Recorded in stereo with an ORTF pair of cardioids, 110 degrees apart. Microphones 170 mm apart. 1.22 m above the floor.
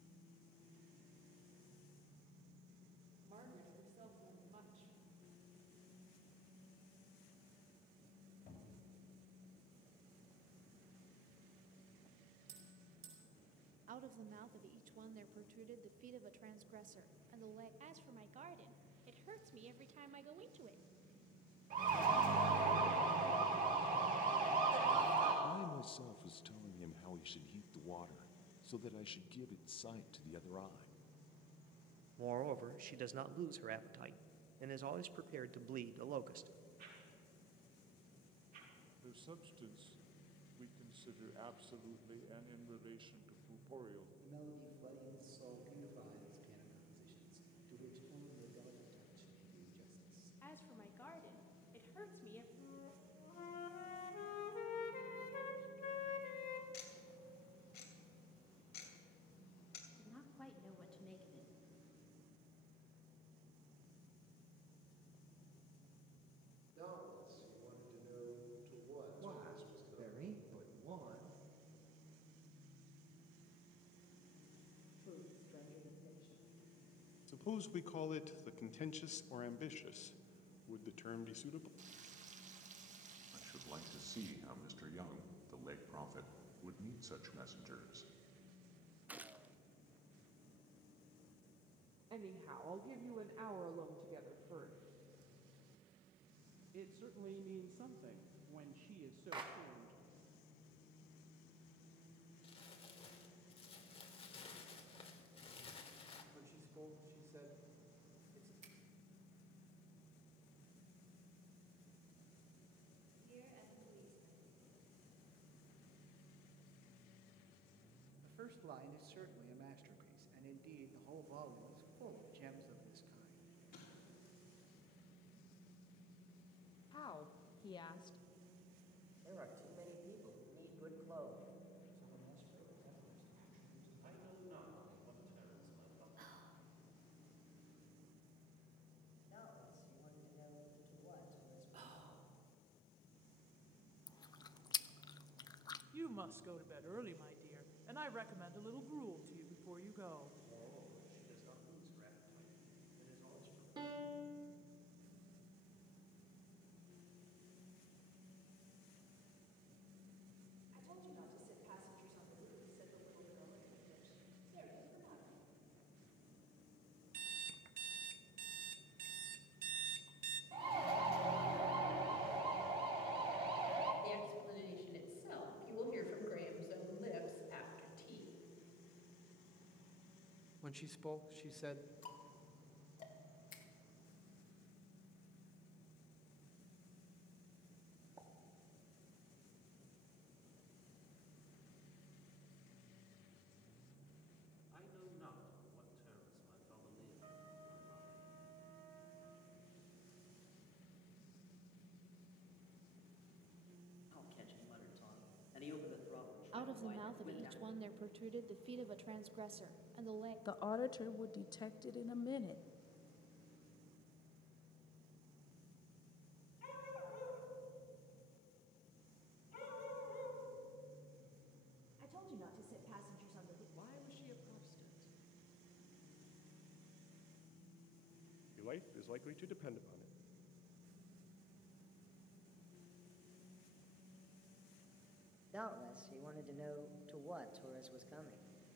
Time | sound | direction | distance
3.2 | a woman speaking | 45° right | 4 m
8.5 | a cupboard door | 60° left | 3.5 m
12.5 | a bell | 70° right | 6 m
13.9 | a woman speaking | 50° right | 0.8 m
17.8 | a woman speaking | 45° right | 1.0 m
21.7 | a siren | 60° right | 6.5 m
25.4 | a man speaking | 30° left | 0.6 m
32.2 | a man speaking | 55° right | 0.6 m
36.8 | a whoosh | 60° right | 5.5 m
39.0 | a man speaking | 30° right | 1.0 m
44.2 | a man speaking | 60° right | 3.5 m
50.4 | a woman speaking | 10° left | 1.8 m
52.6 | a flute | 55° left | 1.8 m
56.7 | ticking | 65° left | 3 m
59.9 | a woman speaking | 5° left | 2 m
66.8 | a man speaking | 65° right | 4.5 m
69.2 | a man speaking | 55° right | 1.4 m
75.0 | a woman speaking | 55° left | 2.0 m
77.3 | a man speaking | 40° left | 0.8 m
81.8 | frying | 45° right | 1.3 m
83.3 | a man speaking | 20° right | 1.7 m
89.1 | a gunshot | 10° right | 0.5 m
92.1 | a woman speaking | 30° right | 0.9 m
96.7 | a woman speaking | 50° right | 0.8 m
99.3 | a clap | 30° right | 2 m
102.4 | crumpling | 35° left | 1.9 m
106.3 | a man speaking | 15° right | 3 m
108.6 | a finger snap | 40° right | 3 m
113.1 | a woman speaking | 55° right | 3.5 m
118.2 | a man speaking | 70° right | 1.3 m
123.7 | an explosion | 60° left | 3.5 m
126.9 | a woman speaking | 25° left | 0.8 m
129.2 | a man speaking | 15° right | 3 m
131.9 | a man speaking | 55° right | 5.5 m
134.0 | a man speaking | 60° right | 6 m
136.2 | whispering | 55° right | 3 m
139.3 | a man speaking | 50° left | 3.5 m
141.7 | whispering | 45° right | 4 m
144.1 | chewing | 25° left | 0.5 m
145.9 | a woman speaking | 15° right | 0.9 m
150.4 | a man speaking | 65° right | 3 m
153.8 | a piano | 25° right | 1.9 m
160.7 | a woman speaking | 65° right | 6 m
167.1 | an alarm clock | 55° right | 0.9 m
170.5 | a siren | 35° right | 3.5 m
174.0 | a woman speaking | 60° left | 4 m
180.6 | a man speaking | straight ahead | 0.8 m
182.0 | ticking | 45° left | 2.5 m
183.5 | a finger snap | 55° left | 1.8 m
188.2 | a pop | 20° right | 2.0 m
194.7 | a man speaking | straight ahead | 2.5 m
197.2 | a trumpet | 45° right | 3 m
204.1 | a man speaking | 40° left | 2.5 m
206.5 | a woman speaking | 35° right | 1.0 m
210.4 | a woman speaking | 25° left | 0.6 m
216.6 | a dog barking | 55° left | 4 m
222.0 | a woman speaking | 35° right | 1.7 m
223.7 | a woman speaking | 60° left | 1.6 m
228.6 | a man speaking | 50° left | 0.5 m
235.5 | a man speaking | 5° right | 1.1 m